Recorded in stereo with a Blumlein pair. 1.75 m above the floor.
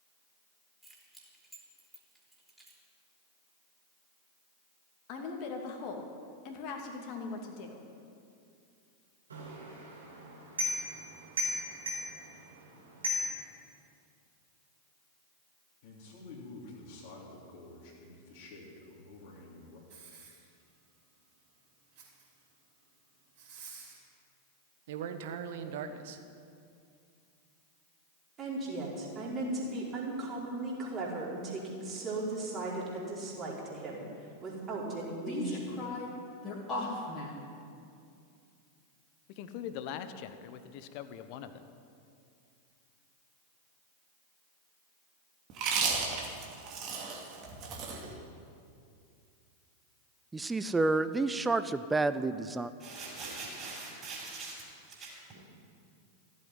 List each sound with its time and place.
0.8 s keys jangling: 5° right, 4 m
5.1 s a woman speaking: 40° left, 2.5 m
9.3 s a bicycle bell: 70° right, 4 m
15.8 s a man speaking: 50° left, 3 m
19.9 s a hiss: 50° right, 5 m
24.9 s a man speaking: 55° right, 1.3 m
28.4 s a woman speaking: 30° right, 5 m
35.3 s a woman speaking: 25° left, 3 m
39.3 s a man speaking: 45° left, 1.0 m
45.5 s chewing: 35° right, 2.5 m
50.3 s a man speaking: 10° right, 0.5 m
52.8 s crumpling: 25° right, 6 m